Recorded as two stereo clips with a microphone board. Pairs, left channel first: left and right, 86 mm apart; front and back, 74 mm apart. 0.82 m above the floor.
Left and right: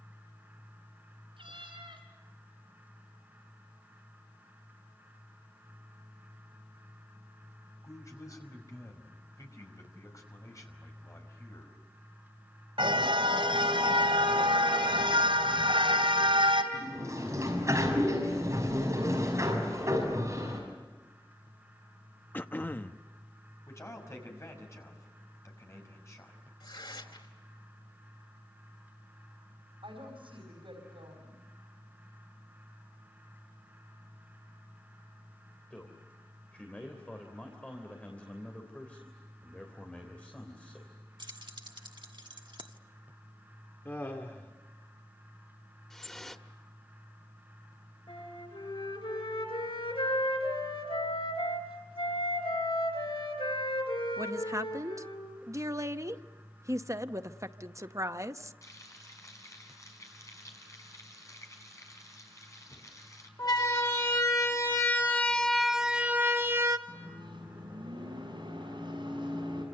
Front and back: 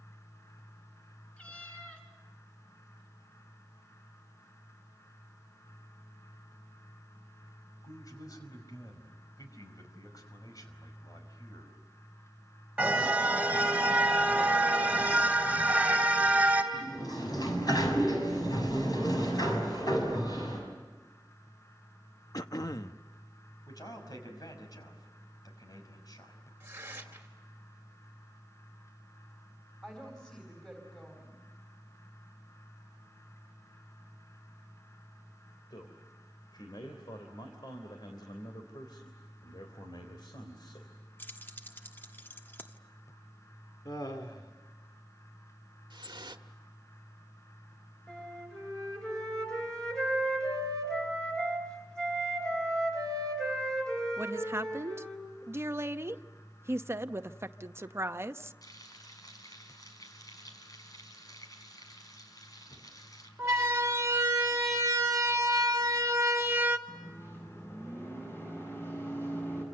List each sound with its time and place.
1.4 s a cat meowing: 75° right, 4 m
7.8 s a man speaking: 40° left, 5 m
12.8 s a car horn: 105° right, 3 m
16.7 s a sliding door: 35° right, 6.5 m
22.3 s throat clearing: 25° left, 0.9 m
23.7 s a man speaking: 35° left, 5.5 m
26.6 s tearing paper: 115° left, 3 m
29.8 s a woman speaking: 85° right, 4.5 m
35.7 s a man speaking: 15° left, 3 m
41.2 s keys jangling: 60° right, 1.4 m
43.9 s laughter: 25° left, 2.0 m
45.9 s dripping: 175° left, 1.2 m
48.1 s a flute: 80° left, 9.5 m
54.2 s a woman speaking: 135° right, 0.8 m
58.6 s frying: 35° left, 4.5 m
63.4 s a siren: 125° left, 2 m; by 66.8 s 125° right, 1.2 m
66.9 s a microwave: 60° right, 7 m